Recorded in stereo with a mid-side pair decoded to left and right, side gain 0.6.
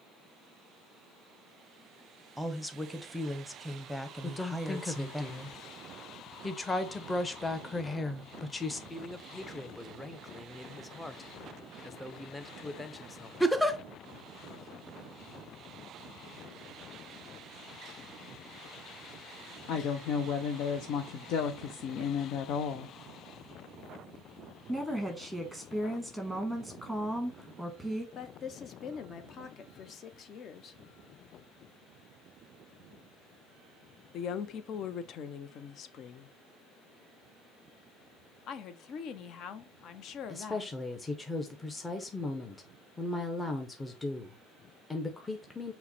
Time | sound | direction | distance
2.4 | a woman speaking | straight ahead | 0.8 m
4.2 | a woman speaking | 15° left | 0.9 m
8.9 | a man speaking | 15° left | 0.7 m
13.4 | a giggle | straight ahead | 0.5 m
19.7 | a woman speaking | 65° left | 0.5 m
24.7 | a woman speaking | 5° left | 1.1 m
28.1 | a woman speaking | 45° left | 0.8 m
34.1 | a woman speaking | 55° left | 0.6 m
38.5 | a woman speaking | 55° left | 0.7 m
40.3 | a woman speaking | 15° left | 0.8 m